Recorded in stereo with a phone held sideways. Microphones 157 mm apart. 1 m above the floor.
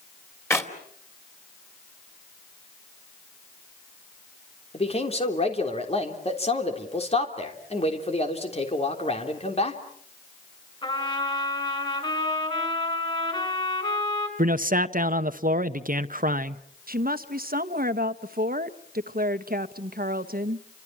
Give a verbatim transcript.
It became so regular at length that some of the people stopped there and waited for the others to take a walk around and come back. Bruno sat down on the floor and began crying. "She must be somewhere about the fort," declared Captain Carlton.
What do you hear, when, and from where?
0.5 s a clap: 15° left (ahead or behind), 2.5 m
4.7 s a man speaking: 40° left (ahead or behind), 3.5 m
10.8 s a trumpet: 30° left (ahead or behind), 5 m
14.4 s a man speaking: 55° right (ahead or behind), 1.0 m
16.9 s a woman speaking: 60° right (ahead or behind), 1.1 m